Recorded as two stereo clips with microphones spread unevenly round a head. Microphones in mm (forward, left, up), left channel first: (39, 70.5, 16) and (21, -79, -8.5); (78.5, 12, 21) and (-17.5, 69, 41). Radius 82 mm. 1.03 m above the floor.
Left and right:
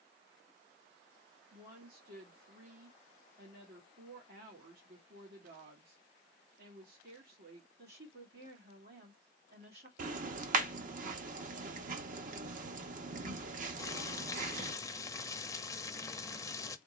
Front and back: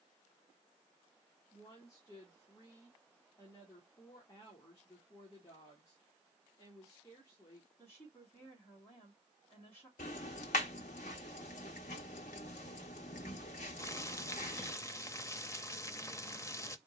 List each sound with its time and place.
1.5 s a woman speaking: 90° right, 1.2 m
7.8 s a woman speaking: 105° right, 2 m
10.0 s ticking: 65° right, 0.7 m
13.8 s boiling: 15° left, 0.7 m